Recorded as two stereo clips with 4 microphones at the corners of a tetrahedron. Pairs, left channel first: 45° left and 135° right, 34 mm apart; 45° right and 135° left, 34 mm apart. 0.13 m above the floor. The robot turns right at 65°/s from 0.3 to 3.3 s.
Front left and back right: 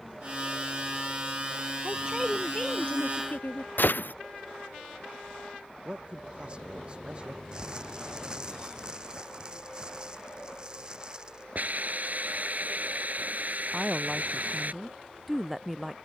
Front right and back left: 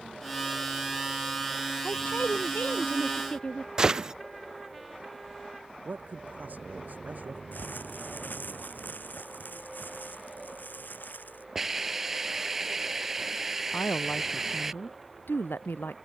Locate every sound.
1.8 s a man speaking: 80° right; by 3.7 s 15° left
3.8 s a gunshot: 65° left
5.8 s a man speaking: 165° left
7.5 s crumpling: 70° right
11.6 s a hiss: 150° right
13.7 s a woman speaking: 45° right